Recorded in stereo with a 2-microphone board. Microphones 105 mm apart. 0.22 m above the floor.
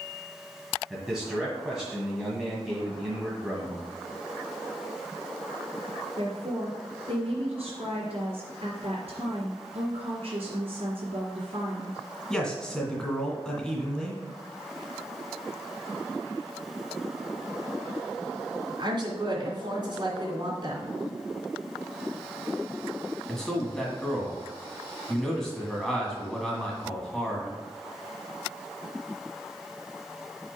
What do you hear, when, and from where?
0.9 s a man speaking: 5° right (ahead or behind), 1.6 m
6.2 s a woman speaking: 65° right (ahead or behind), 2.5 m
12.3 s a man speaking: 10° left (ahead or behind), 1.9 m
18.8 s a woman speaking: 50° right (ahead or behind), 2 m
23.3 s a man speaking: 5° left (ahead or behind), 2.0 m